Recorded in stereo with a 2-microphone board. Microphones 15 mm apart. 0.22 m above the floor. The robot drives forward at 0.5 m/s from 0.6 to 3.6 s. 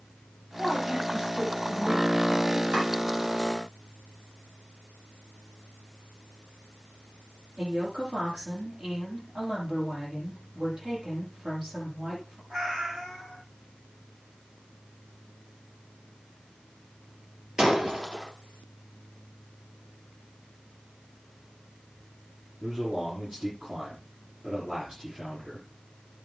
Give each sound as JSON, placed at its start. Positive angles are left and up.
{"t": 0.6, "sound": "a woman speaking", "side_deg": -75, "distance_m": 6.0}
{"t": 2.7, "sound": "chopping", "side_deg": -75, "distance_m": 7.5}
{"t": 7.6, "sound": "a woman speaking", "side_deg": -70, "distance_m": 8.0}
{"t": 12.5, "sound": "a cat meowing", "side_deg": -75, "distance_m": 4.0}
{"t": 17.6, "sound": "breaking glass", "side_deg": -75, "distance_m": 3.0}
{"t": 22.6, "sound": "a man speaking", "side_deg": -80, "distance_m": 7.0}